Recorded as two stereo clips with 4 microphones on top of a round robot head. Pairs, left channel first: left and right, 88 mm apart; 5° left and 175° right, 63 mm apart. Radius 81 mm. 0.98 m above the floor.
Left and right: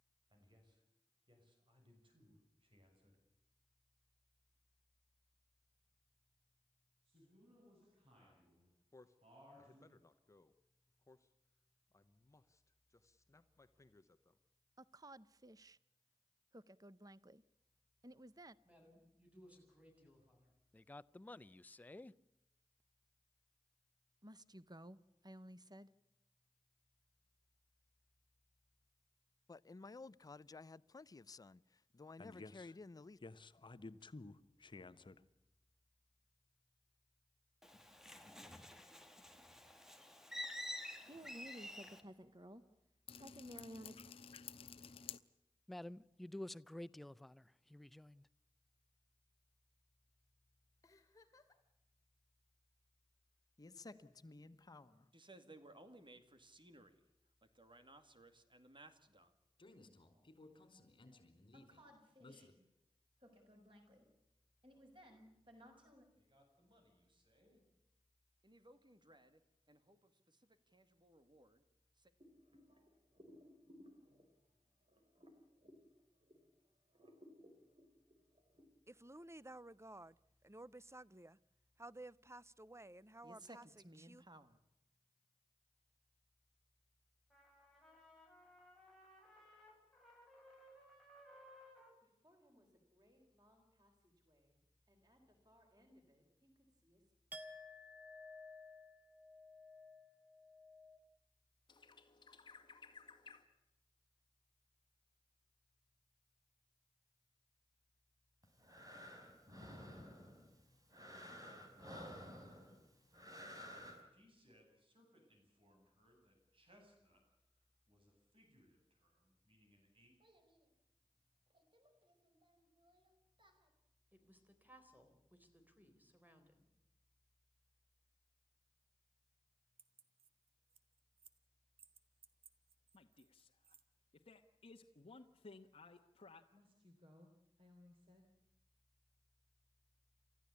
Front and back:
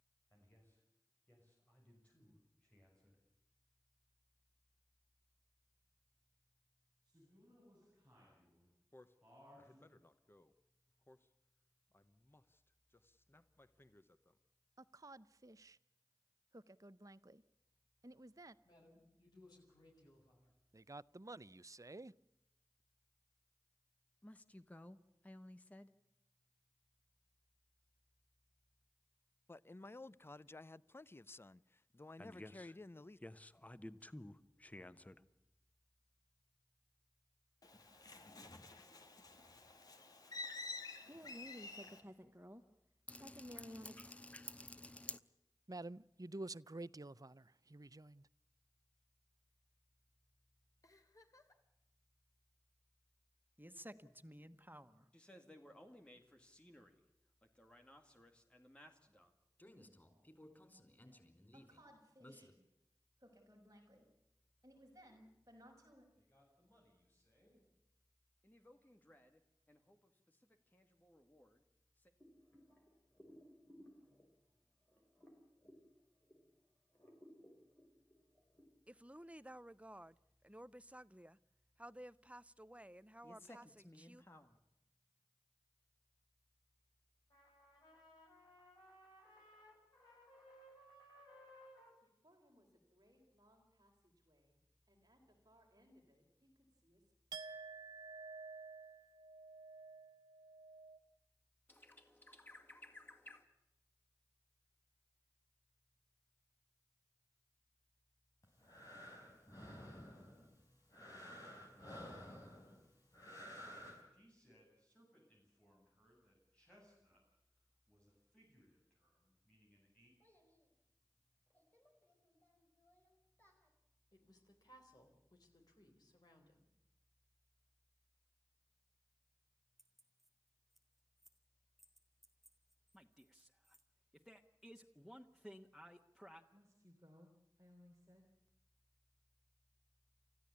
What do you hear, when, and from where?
0.3 s a man speaking: 55° right, 7 m; by 3.2 s 75° right, 7.5 m
7.0 s a man speaking: 95° right, 9.5 m
8.9 s a man speaking: 45° left, 1.2 m
14.8 s a woman speaking: 140° right, 0.5 m
18.6 s a man speaking: 15° right, 8.5 m
20.7 s a man speaking: 160° left, 0.5 m
24.2 s a woman speaking: 60° right, 1.1 m
29.5 s a man speaking: 50° left, 0.6 m
32.2 s a man speaking: 70° left, 1.2 m
37.6 s a bird: 5° right, 2.5 m
41.1 s a woman speaking: 120° right, 1.1 m
43.1 s dripping: 75° left, 0.8 m
45.7 s a man speaking: straight behind, 0.5 m
50.8 s a giggle: 40° left, 2 m
53.6 s a man speaking: 130° left, 1.3 m
55.1 s a man speaking: 70° right, 2.5 m
59.6 s a man speaking: 65° left, 5 m
61.5 s a woman speaking: 125° right, 6.5 m
66.1 s a man speaking: 60° right, 8 m
68.4 s a man speaking: 60° right, 2 m
72.2 s boiling: 60° right, 4 m
78.9 s a woman speaking: 120° right, 0.6 m
83.2 s a man speaking: 50° right, 1.6 m
87.3 s a trumpet: 5° left, 8 m
92.0 s a woman speaking: 140° right, 4 m
97.3 s a clink: 160° right, 1.1 m
101.7 s a bird: 60° left, 2.5 m
108.4 s breathing: 40° right, 5 m
114.1 s a man speaking: 70° right, 8.5 m
120.2 s a child speaking: 60° right, 5 m
124.1 s a woman speaking: 20° right, 4 m
129.8 s keys jangling: 85° right, 1.4 m
132.9 s a man speaking: 95° left, 1.1 m
136.5 s a woman speaking: 120° right, 3 m